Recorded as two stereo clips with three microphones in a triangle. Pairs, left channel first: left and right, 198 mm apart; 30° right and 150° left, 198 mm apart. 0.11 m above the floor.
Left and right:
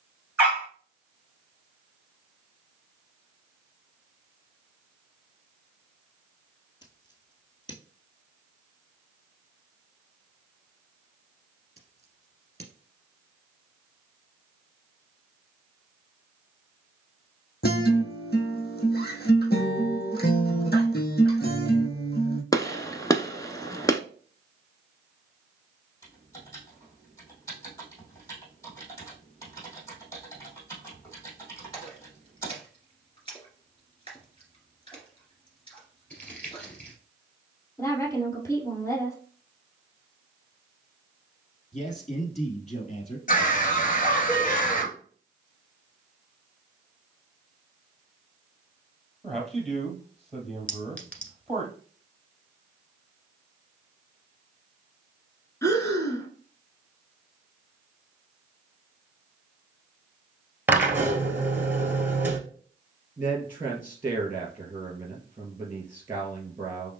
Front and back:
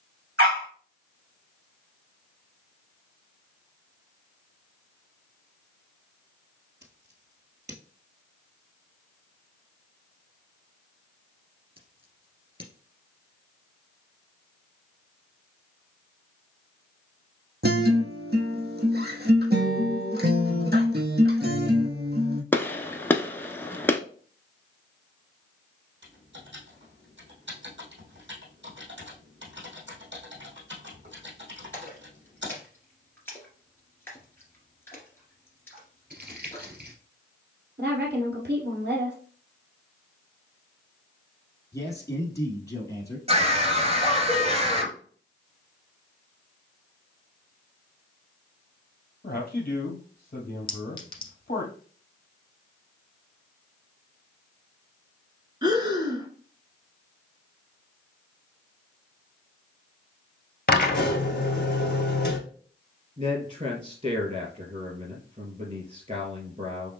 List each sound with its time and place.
0.4 s a dog barking: 170° right, 2.5 m
6.8 s scissors: 155° left, 1.3 m
11.8 s scissors: 155° right, 2.0 m
17.6 s a guitar: 120° left, 0.9 m
22.5 s a gunshot: 35° left, 0.6 m
26.0 s typing on a keyboard: 165° left, 3 m
31.7 s a splash: 40° left, 1.7 m
36.1 s crumpling: 170° left, 2.5 m
37.8 s a woman speaking: 165° left, 2 m
41.7 s a man speaking: 40° left, 2.5 m
43.3 s a scream: 105° left, 1.7 m
49.2 s a man speaking: straight ahead, 2.5 m
50.7 s a clink: 10° left, 1.2 m
55.6 s breathing: 135° left, 1.4 m
60.7 s a drill: 10° right, 1.4 m
63.2 s a man speaking: 165° right, 3 m